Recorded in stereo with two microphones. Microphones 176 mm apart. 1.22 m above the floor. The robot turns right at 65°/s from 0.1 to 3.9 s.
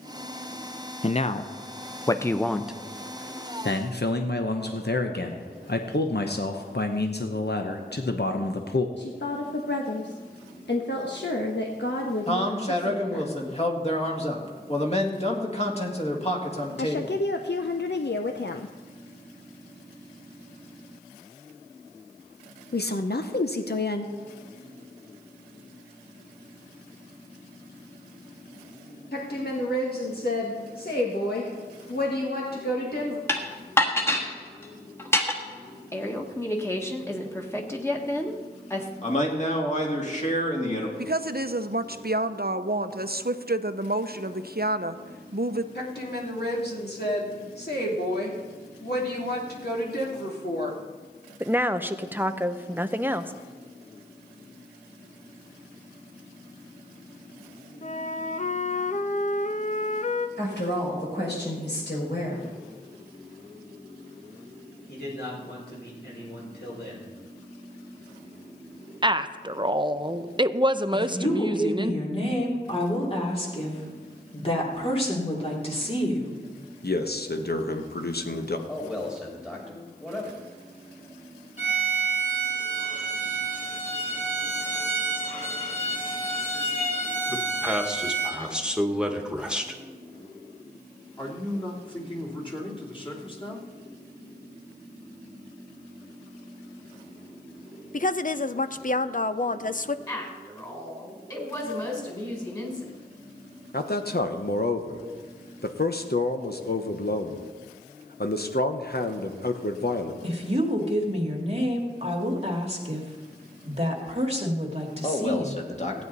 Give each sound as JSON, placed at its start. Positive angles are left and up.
{"t": 1.0, "sound": "a man speaking", "azimuth_deg": 80, "distance_m": 0.6}
{"t": 3.6, "sound": "a man speaking", "side_deg": 80, "distance_m": 0.8}
{"t": 9.0, "sound": "a woman speaking", "side_deg": 80, "distance_m": 1.1}
{"t": 12.3, "sound": "a man speaking", "side_deg": 35, "distance_m": 2.0}
{"t": 16.8, "sound": "a woman speaking", "side_deg": 75, "distance_m": 0.6}
{"t": 22.7, "sound": "a woman speaking", "side_deg": 65, "distance_m": 0.8}
{"t": 29.1, "sound": "a woman speaking", "side_deg": 60, "distance_m": 1.9}
{"t": 33.3, "sound": "dishes clattering", "side_deg": 15, "distance_m": 1.5}
{"t": 35.9, "sound": "a woman speaking", "side_deg": 15, "distance_m": 1.6}
{"t": 39.0, "sound": "a man speaking", "side_deg": 45, "distance_m": 2.5}
{"t": 41.0, "sound": "a woman speaking", "side_deg": -60, "distance_m": 0.6}
{"t": 45.8, "sound": "a woman speaking", "side_deg": 65, "distance_m": 3.0}
{"t": 51.4, "sound": "a woman speaking", "side_deg": -10, "distance_m": 0.6}
{"t": 57.8, "sound": "a flute", "side_deg": 45, "distance_m": 0.6}
{"t": 60.4, "sound": "a woman speaking", "side_deg": 80, "distance_m": 6.0}
{"t": 64.9, "sound": "a man speaking", "side_deg": 75, "distance_m": 6.0}
{"t": 69.0, "sound": "a woman speaking", "side_deg": -25, "distance_m": 0.6}
{"t": 70.9, "sound": "a woman speaking", "side_deg": 35, "distance_m": 3.0}
{"t": 76.8, "sound": "a man speaking", "side_deg": 65, "distance_m": 0.9}
{"t": 78.7, "sound": "a man speaking", "side_deg": 20, "distance_m": 2.5}
{"t": 81.6, "sound": "a violin", "side_deg": 40, "distance_m": 4.0}
{"t": 87.3, "sound": "a man speaking", "side_deg": -5, "distance_m": 1.4}
{"t": 91.2, "sound": "a man speaking", "side_deg": 30, "distance_m": 2.5}
{"t": 97.9, "sound": "a woman speaking", "side_deg": 50, "distance_m": 0.5}
{"t": 100.1, "sound": "a woman speaking", "side_deg": 20, "distance_m": 4.0}
{"t": 103.7, "sound": "a man speaking", "side_deg": 65, "distance_m": 1.1}
{"t": 110.2, "sound": "a woman speaking", "side_deg": -35, "distance_m": 2.0}
{"t": 115.0, "sound": "a man speaking", "side_deg": 40, "distance_m": 1.6}